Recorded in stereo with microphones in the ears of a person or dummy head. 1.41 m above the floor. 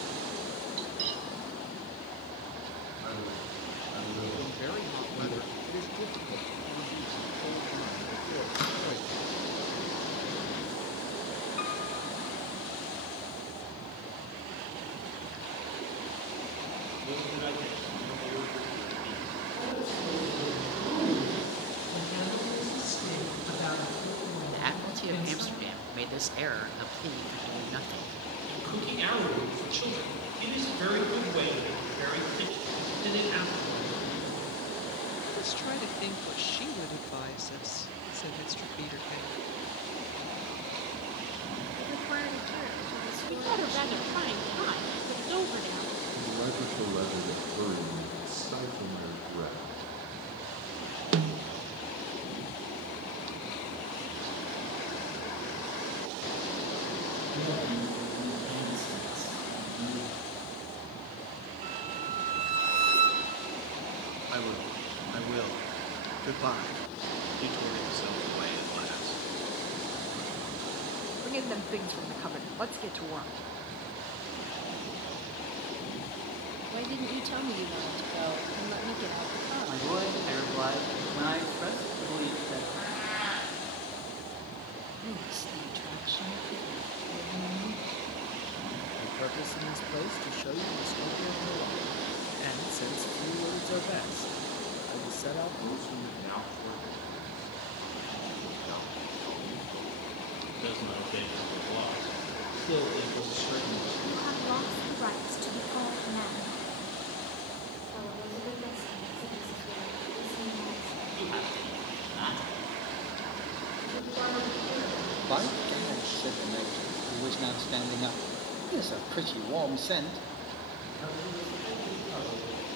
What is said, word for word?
In very hot weather, it is difficult to produce a full amount of fish. The Admiralty of Amsterdam made this error a plea for doing nothing. In cooking arrowroot for children, it is a very good way to prepare fish and then afterwards. Let's try to think what she would advise us, said Mister Peterkin. Required a carrot to restore. We've had a rather trying time, but it's over now. The legislature levied a hurrying and stifling their breath. I will. I will. Goodbye. He tore himself away at last. Bring in them things from the cupboard. Let's get to work. Why didn't you tell me you wanted to go and let me get out the car? I would, I replied, when I expressed the belief that... Oops, the attraction. The purpose in this place to show you the story of my life. And since few words are best, I will set out those who now for it. Doesn't know if they have lost. Still, it was a certain. You have lost the rights to be called man. Oh, it was a good lesson. You have to not. By gad, said the major, who was now standing up. It's a pretty warm scent.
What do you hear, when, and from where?
0.8 s cutlery clinking: 45° right (ahead or behind), 0.8 m
3.0 s a man speaking: 60° right (ahead or behind), 10 m
4.4 s a man speaking: 60° left (ahead or behind), 1.2 m
8.6 s a door slam: 55° left (ahead or behind), 1.8 m
11.6 s a piano: 40° left (ahead or behind), 0.6 m
17.0 s a man speaking: 45° right (ahead or behind), 4.5 m
19.5 s a woman speaking: 30° right (ahead or behind), 9 m
21.9 s a woman speaking: 70° left (ahead or behind), 5 m
24.5 s a man speaking: 60° right (ahead or behind), 1.1 m
28.5 s a man speaking: 70° right (ahead or behind), 7 m
35.2 s a woman speaking: 55° left (ahead or behind), 0.7 m
41.8 s a woman speaking: 55° right (ahead or behind), 1.9 m
43.3 s a woman speaking: 30° right (ahead or behind), 0.9 m
46.2 s a man speaking: 65° right (ahead or behind), 2 m
51.1 s a snare drum: 65° right (ahead or behind), 0.6 m
57.3 s a man speaking: 70° right (ahead or behind), 9 m
61.6 s a violin: 35° right (ahead or behind), 1.8 m
64.3 s a man speaking: 85° right, 1.6 m
71.2 s a woman speaking: 10° right (ahead or behind), 1.1 m
76.7 s a woman speaking: 35° right (ahead or behind), 1.3 m
79.7 s a man speaking: 10° right (ahead or behind), 3 m
82.8 s a cat meowing: centre (ahead or behind), 6.5 m
85.0 s a woman speaking: 20° right (ahead or behind), 2 m
89.0 s a man speaking: 45° left (ahead or behind), 0.8 m
95.6 s a man speaking: 80° left, 2.5 m
100.5 s a man speaking: 70° left (ahead or behind), 2 m
104.0 s a woman speaking: 55° left (ahead or behind), 1.7 m
107.9 s a woman speaking: 15° left (ahead or behind), 5 m
111.2 s a man speaking: 85° right, 5.5 m
113.8 s a woman speaking: 45° right (ahead or behind), 7 m
115.3 s a man speaking: 25° right (ahead or behind), 2.0 m
120.9 s a man speaking: 5° right (ahead or behind), 9.5 m